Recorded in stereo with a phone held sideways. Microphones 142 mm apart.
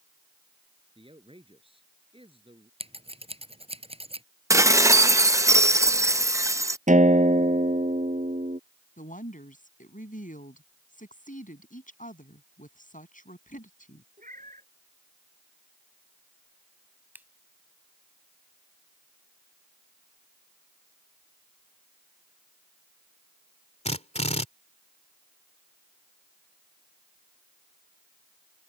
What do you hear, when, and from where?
0.9 s a man speaking: 40° right (ahead or behind)
2.8 s scissors: 45° right (ahead or behind)
4.5 s dishes clattering: 20° right (ahead or behind)
6.9 s a guitar: 65° right (ahead or behind)
9.0 s a woman speaking: 70° left (ahead or behind)
14.2 s a cat meowing: 75° right (ahead or behind)
17.1 s a finger snap: 10° right (ahead or behind)
23.9 s a drill: 50° left (ahead or behind)